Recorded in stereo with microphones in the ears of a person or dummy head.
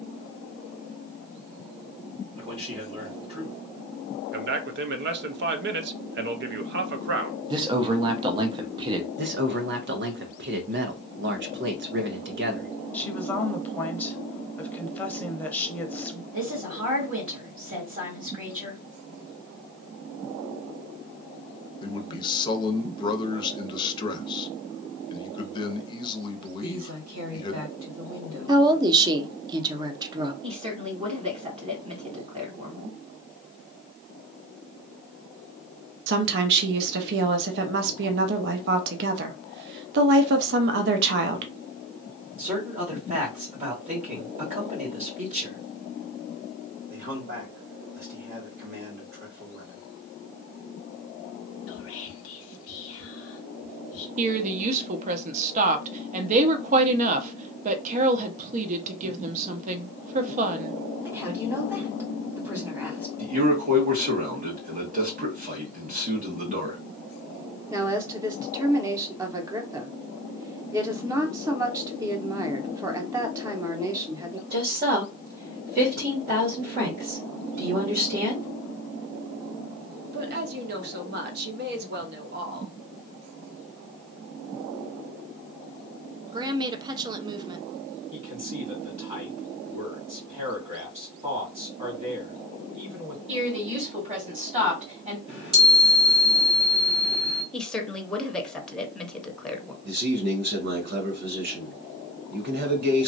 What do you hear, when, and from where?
2.4 s a man speaking: 25° right (ahead or behind), 1.4 m
4.3 s a man speaking: 55° right (ahead or behind), 0.6 m
7.5 s a man speaking: 25° right (ahead or behind), 0.5 m
9.2 s a man speaking: 55° right (ahead or behind), 0.7 m
12.9 s a woman speaking: 10° left (ahead or behind), 0.8 m
16.3 s a woman speaking: 40° right (ahead or behind), 1.8 m
21.8 s a man speaking: 25° left (ahead or behind), 0.7 m
26.6 s a woman speaking: 75° right (ahead or behind), 1.8 m
28.5 s a woman speaking: 25° right (ahead or behind), 0.7 m
30.4 s a woman speaking: 25° right (ahead or behind), 1.3 m
36.1 s a woman speaking: 60° right (ahead or behind), 0.5 m
42.4 s a man speaking: 30° right (ahead or behind), 1.8 m
46.9 s a man speaking: 40° right (ahead or behind), 1.5 m
51.7 s whispering: 75° left (ahead or behind), 0.8 m
54.2 s a woman speaking: 40° right (ahead or behind), 0.6 m
61.0 s a woman speaking: 10° right (ahead or behind), 1.0 m
63.2 s a man speaking: 40° right (ahead or behind), 1.4 m
67.7 s a woman speaking: 20° right (ahead or behind), 0.8 m
74.5 s a woman speaking: 45° right (ahead or behind), 1.6 m
80.1 s a woman speaking: 55° right (ahead or behind), 0.8 m
86.3 s a woman speaking: 25° right (ahead or behind), 0.5 m
88.1 s a man speaking: 25° right (ahead or behind), 1.9 m
93.3 s a woman speaking: 30° right (ahead or behind), 1.9 m
95.3 s a chime: 25° right (ahead or behind), 1.8 m
97.5 s a woman speaking: 5° left (ahead or behind), 0.9 m
99.8 s a man speaking: 50° right (ahead or behind), 0.9 m